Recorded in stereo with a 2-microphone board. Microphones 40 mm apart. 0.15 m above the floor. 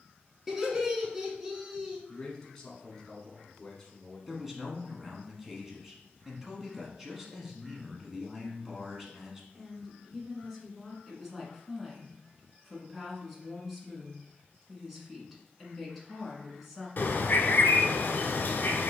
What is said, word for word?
You ready to kick off on the elbow and glance from the There was no one around the cages, and Toby got just as near to the iron bars as... And even as he walked, it was like flying, for the path was warm smooth with his feet, and baked hard with the sun.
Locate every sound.
0.5 s laughter: 10° right (ahead or behind), 1.2 m
2.1 s a man speaking: 15° left (ahead or behind), 1.3 m
4.3 s a man speaking: 5° right (ahead or behind), 1.0 m
9.5 s a woman speaking: 10° right (ahead or behind), 1.3 m
11.1 s a woman speaking: centre (ahead or behind), 1.5 m
17.0 s a bird: 55° left (ahead or behind), 0.6 m